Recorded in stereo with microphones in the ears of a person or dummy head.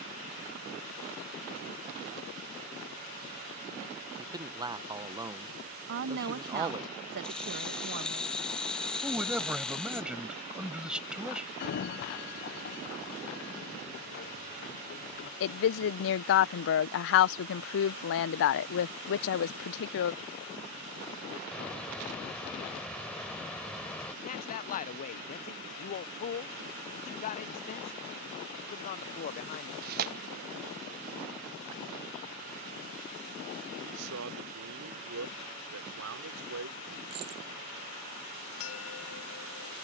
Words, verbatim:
You couldn't laugh all alone. On no account, said the curate warmly. Who would ever have imagined under this terrestrial? It visited near Gothenburg, a house with improved land about it, with which I was particularly... Snatch that light away, Vincent, you old fool. You got any sense? Put it on the floor behind you. You saw the gleaming brook that wound its way...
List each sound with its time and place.
4.2 s a man speaking: 20° right (ahead or behind)
5.9 s a woman speaking: 55° right (ahead or behind)
7.2 s keys jangling: 5° left (ahead or behind)
9.0 s a man speaking: 5° right (ahead or behind)
11.6 s a sliding door: 45° left (ahead or behind)
15.4 s a woman speaking: 65° left (ahead or behind)
21.5 s a hiss: 5° left (ahead or behind)
24.2 s a man speaking: 45° left (ahead or behind)
29.8 s tearing paper: 50° right (ahead or behind)
33.8 s a man speaking: 70° right (ahead or behind)
37.1 s a dropped coin: 50° right (ahead or behind)
38.6 s a bell: 80° left